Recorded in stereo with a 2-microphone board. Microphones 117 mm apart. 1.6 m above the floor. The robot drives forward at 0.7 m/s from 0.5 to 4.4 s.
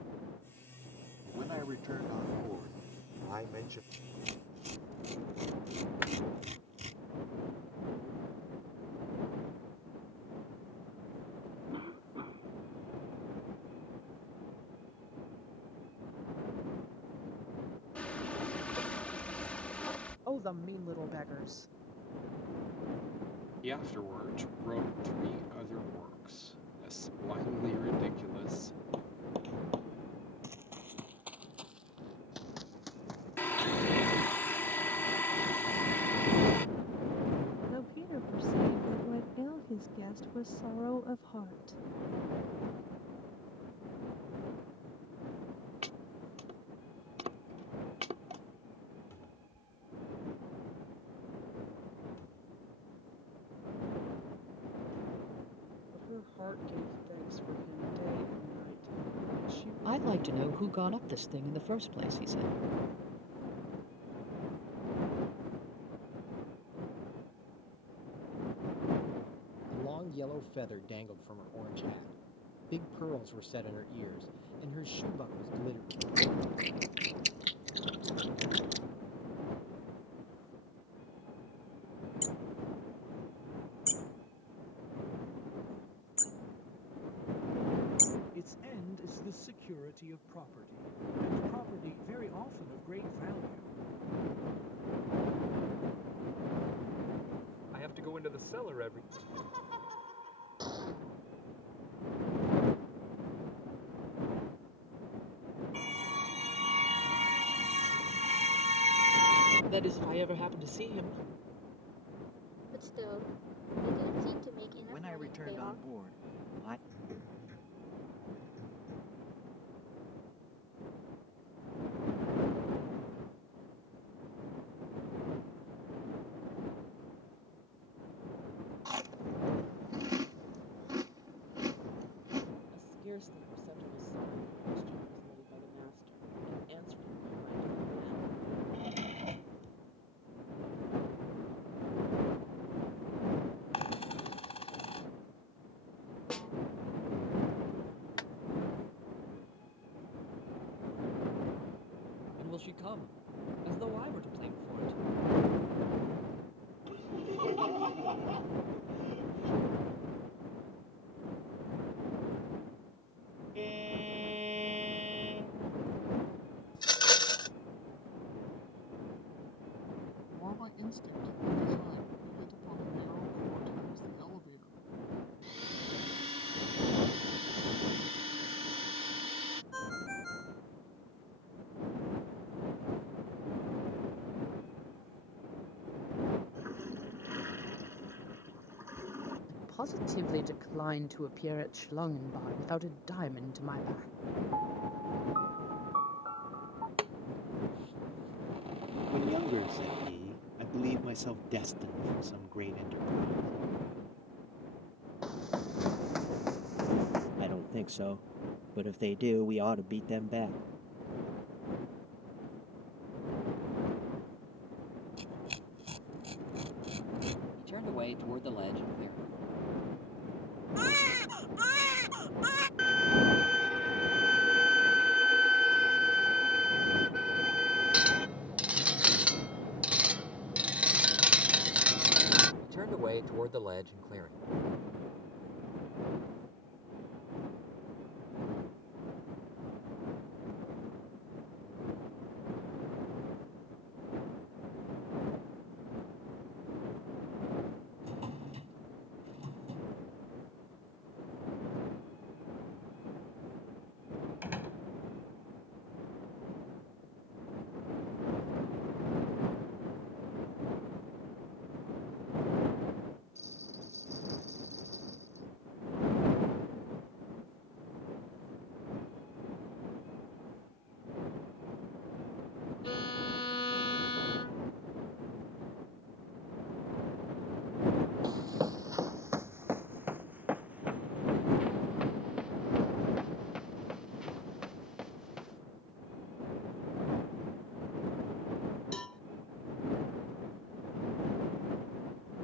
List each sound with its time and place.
1.2 s a man speaking: 45° right (ahead or behind); by 3.8 s 30° right (ahead or behind)
3.9 s tearing paper: 75° right (ahead or behind); by 7.0 s 80° right
6.0 s a clap: 15° right (ahead or behind)
11.7 s a cough: 45° right (ahead or behind)
17.9 s breathing: 10° left (ahead or behind)
20.3 s a woman speaking: 30° right (ahead or behind)
23.6 s a man speaking: 5° left (ahead or behind)
28.9 s tapping: 65° right (ahead or behind)
30.4 s running footsteps: 25° right (ahead or behind); by 34.4 s 5° left (ahead or behind)
33.4 s a blender: 20° left (ahead or behind)
37.7 s a woman speaking: 40° left (ahead or behind)
45.8 s chopping: 70° right (ahead or behind)
49.1 s a cupboard door: 25° left (ahead or behind)
55.9 s a woman speaking: 55° right (ahead or behind)
59.9 s a woman speaking: 70° right (ahead or behind)
69.7 s a man speaking: 50° left (ahead or behind)
75.9 s chewing: 85° right
82.2 s hammering: 65° left (ahead or behind)
88.3 s a man speaking: 20° left (ahead or behind)
97.7 s a man speaking: 15° right (ahead or behind)
99.1 s laughter: 65° right (ahead or behind)
100.6 s a gunshot: 40° right (ahead or behind)
105.7 s a car horn: 70° right (ahead or behind)
109.7 s a woman speaking: 75° right (ahead or behind)
112.7 s a woman speaking: 35° right (ahead or behind)
114.8 s a man speaking: 5° right (ahead or behind)
116.9 s a drawer: 25° right (ahead or behind)
128.8 s chewing: 35° right (ahead or behind)
132.7 s a woman speaking: 55° right (ahead or behind)
138.7 s a drawer: 80° right
143.7 s a dropped coin: 55° left (ahead or behind)
146.3 s a snare drum: 5° left (ahead or behind)
148.2 s a clap: 35° left (ahead or behind)
152.4 s a man speaking: 55° right (ahead or behind)
156.9 s laughter: 80° right
163.6 s a violin: 80° right
166.8 s a rattle: 40° left (ahead or behind)
170.4 s a woman speaking: 45° left (ahead or behind)
175.4 s a blender: 55° right (ahead or behind)
179.7 s a ringtone: 5° right (ahead or behind)
186.6 s a toilet flushing: 20° right (ahead or behind)
189.5 s a woman speaking: 30° left (ahead or behind)
194.5 s a piano: 45° right (ahead or behind)
197.0 s boiling: 55° right (ahead or behind)
199.1 s a man speaking: 80° right
205.2 s running footsteps: 5° right (ahead or behind); by 207.3 s centre (ahead or behind)
207.4 s a man speaking: 70° right (ahead or behind)
215.2 s tearing paper: 55° right (ahead or behind)
217.6 s a man speaking: 60° left (ahead or behind)
220.8 s a baby crying: 20° right (ahead or behind)
222.8 s a violin: 5° right (ahead or behind)
227.9 s a clink: 10° right (ahead or behind)
232.6 s a man speaking: 35° right (ahead or behind)
248.0 s a drawer: 65° right (ahead or behind)
254.4 s a door slam: 15° right (ahead or behind)
263.4 s a bell: 75° right (ahead or behind)
272.8 s a violin: 45° left (ahead or behind)
278.2 s running footsteps: 35° right (ahead or behind); by 285.6 s 5° right (ahead or behind)
288.9 s a cowbell: 5° left (ahead or behind)